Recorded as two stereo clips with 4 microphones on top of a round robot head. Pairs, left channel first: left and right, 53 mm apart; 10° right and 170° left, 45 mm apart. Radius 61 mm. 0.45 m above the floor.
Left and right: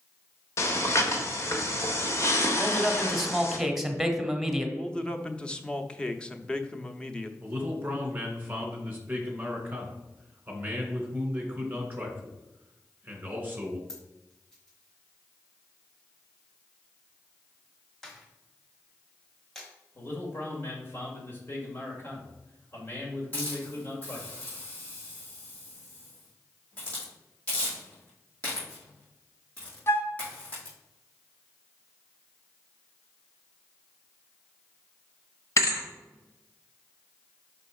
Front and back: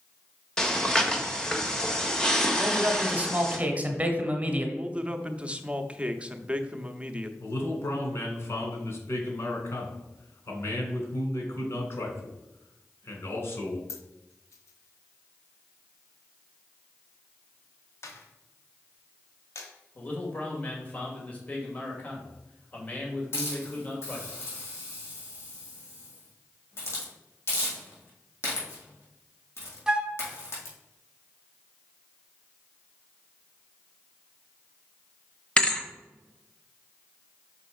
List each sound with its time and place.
0.6 s breathing: 65° left, 1.3 m
2.6 s a man speaking: 175° right, 1.2 m
4.8 s a man speaking: 145° left, 0.8 m
7.4 s a man speaking: 30° right, 1.9 m
13.9 s a dropped coin: 5° left, 1.2 m
19.9 s a man speaking: 45° left, 2 m
23.3 s a hiss: 20° left, 3.5 m
29.9 s a flute: 100° left, 1.0 m
35.6 s a thud: 60° left, 0.9 m